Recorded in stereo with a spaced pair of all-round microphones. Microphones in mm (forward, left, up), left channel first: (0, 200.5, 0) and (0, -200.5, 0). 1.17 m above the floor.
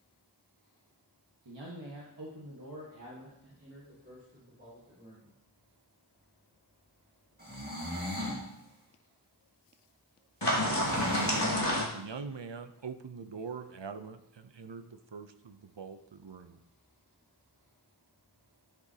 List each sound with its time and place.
1.4 s a man speaking: 75° right (ahead or behind), 1.2 m; by 5.3 s 15° right (ahead or behind), 3.5 m
7.4 s snoring: 25° right (ahead or behind), 2.5 m
10.4 s frying: 70° left (ahead or behind), 1.7 m
11.9 s a man speaking: 80° right, 0.6 m